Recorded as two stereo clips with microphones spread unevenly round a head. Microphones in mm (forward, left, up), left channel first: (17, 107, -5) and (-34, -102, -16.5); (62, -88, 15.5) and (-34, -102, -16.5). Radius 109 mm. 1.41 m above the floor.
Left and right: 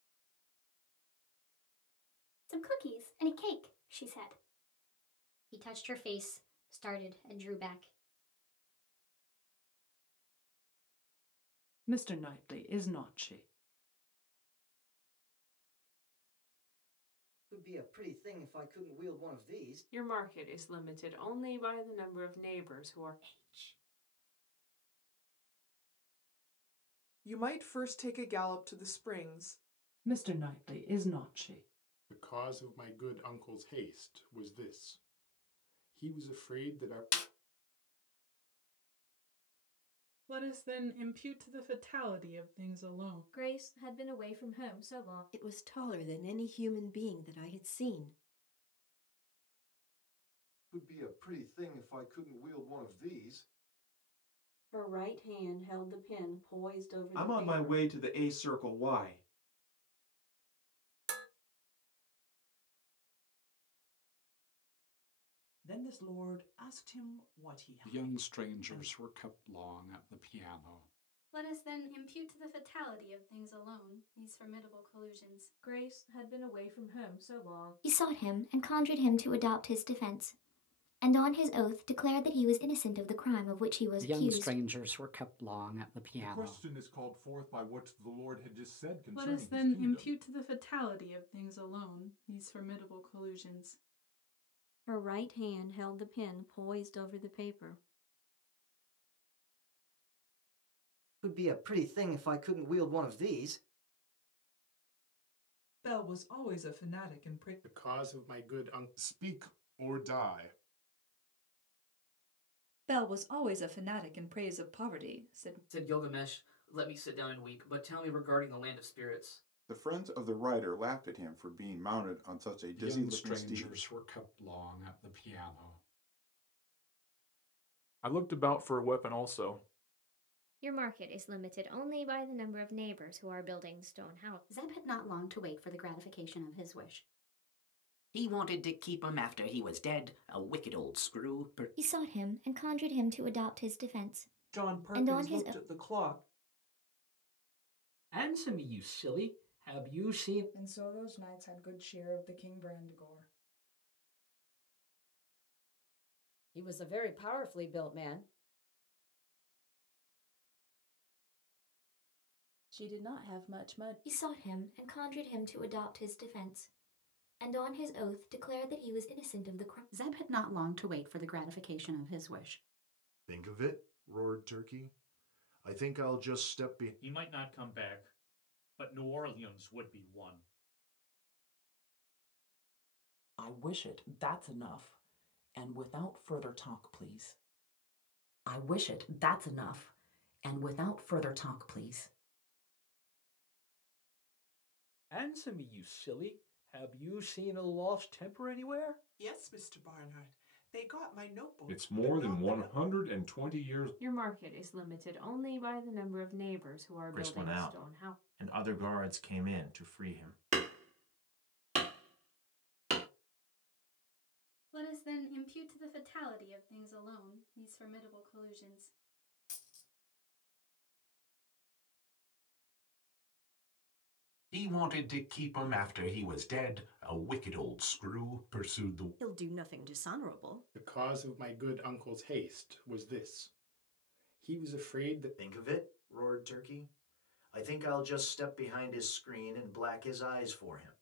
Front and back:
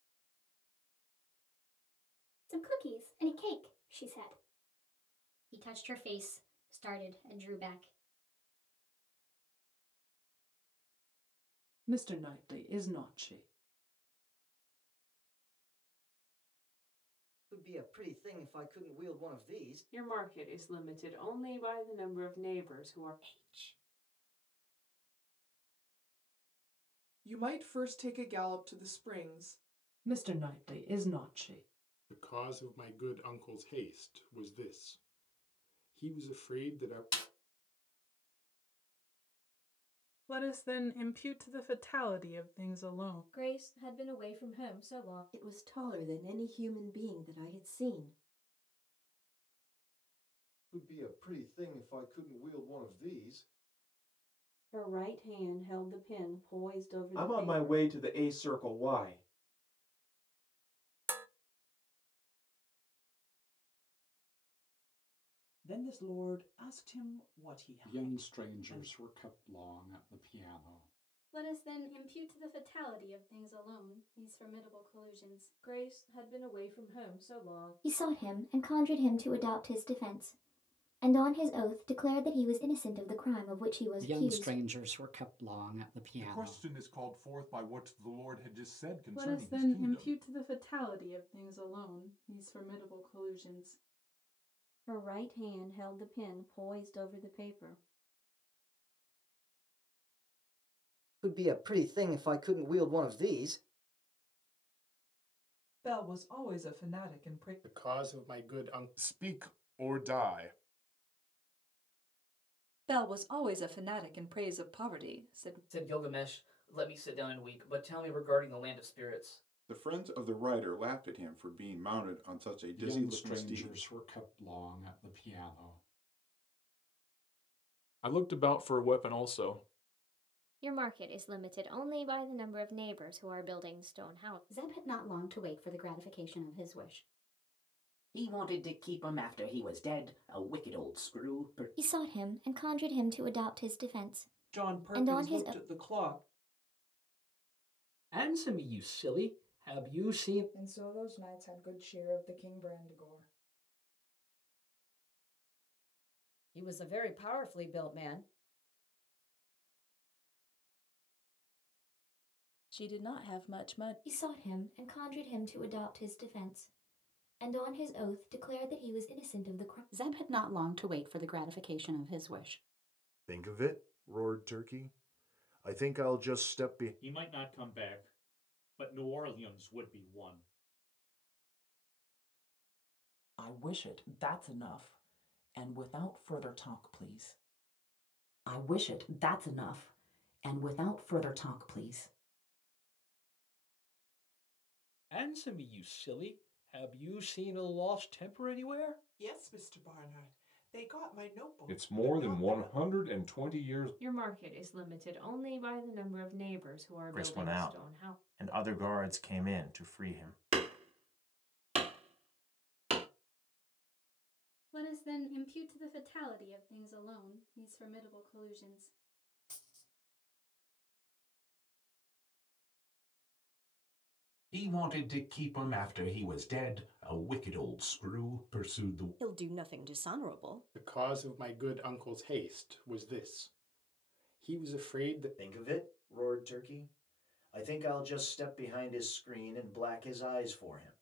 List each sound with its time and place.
2.5 s a woman speaking: 60° left, 1.7 m
5.5 s a woman speaking: 165° left, 1.0 m
11.9 s a woman speaking: 160° left, 0.7 m
17.5 s a man speaking: 155° right, 1.7 m
19.9 s a woman speaking: 70° left, 1.3 m
23.2 s whispering: 145° right, 1.4 m
27.2 s a woman speaking: 155° left, 0.9 m
30.1 s a woman speaking: 175° left, 1.4 m
32.1 s a man speaking: 5° left, 1.0 m
37.1 s a snare drum: 65° left, 2.5 m
40.3 s a woman speaking: 50° right, 0.5 m
43.3 s a woman speaking: 25° left, 1.9 m
45.3 s a woman speaking: 135° left, 0.8 m
50.7 s a man speaking: 55° left, 2.5 m
54.7 s a woman speaking: 55° left, 2.0 m
57.1 s a man speaking: 80° left, 1.0 m
61.1 s dishes clattering: 90° right, 0.6 m
65.6 s a woman speaking: 35° left, 1.7 m
67.8 s a man speaking: 75° left, 0.7 m
71.3 s a woman speaking: 65° left, 1.8 m
75.6 s a woman speaking: 55° left, 0.9 m
77.8 s a woman speaking: 90° left, 0.8 m
84.0 s a man speaking: 175° left, 0.5 m
86.2 s a man speaking: 115° right, 1.1 m
89.2 s a woman speaking: 85° left, 0.8 m
94.9 s a woman speaking: 95° left, 0.6 m
101.2 s a man speaking: 125° right, 0.9 m
105.8 s a woman speaking: 95° left, 1.2 m
107.6 s a man speaking: 130° right, 1.2 m
109.0 s a man speaking: 105° right, 0.9 m
112.9 s a woman speaking: 160° right, 0.8 m
115.7 s a man speaking: 45° left, 1.9 m
119.7 s a man speaking: 175° right, 0.8 m
122.8 s a man speaking: 40° left, 1.7 m
128.0 s a man speaking: 5° right, 0.5 m
130.6 s a woman speaking: 155° right, 0.6 m
134.5 s a woman speaking: 40° left, 1.1 m
138.1 s a man speaking: 90° left, 0.8 m
141.8 s a woman speaking: 160° right, 0.6 m
144.5 s a woman speaking: straight behind, 1.3 m
148.1 s a man speaking: 125° right, 1.7 m
150.5 s a woman speaking: 30° left, 2.5 m
156.6 s a woman speaking: 10° left, 0.7 m
162.7 s a woman speaking: 35° right, 0.6 m
164.1 s a woman speaking: 25° left, 1.0 m
169.9 s a woman speaking: 130° right, 0.8 m
173.3 s a man speaking: 110° right, 0.6 m
177.0 s a man speaking: 30° left, 1.9 m
183.4 s a woman speaking: 10° left, 0.9 m
188.5 s a woman speaking: 25° left, 1.2 m
195.1 s a man speaking: 5° right, 0.7 m
199.2 s a woman speaking: 50° left, 1.7 m
201.7 s a man speaking: 15° left, 1.5 m
204.0 s a woman speaking: 175° left, 1.5 m
207.1 s a man speaking: 120° right, 1.2 m
210.5 s hammering: 165° right, 1.6 m
214.7 s a woman speaking: 35° left, 2 m
219.5 s a dropped coin: 75° left, 1.8 m
224.5 s a man speaking: 60° left, 2.5 m
229.2 s a woman speaking: 135° right, 0.6 m
230.8 s a man speaking: 155° right, 0.8 m
235.4 s a man speaking: 45° left, 2 m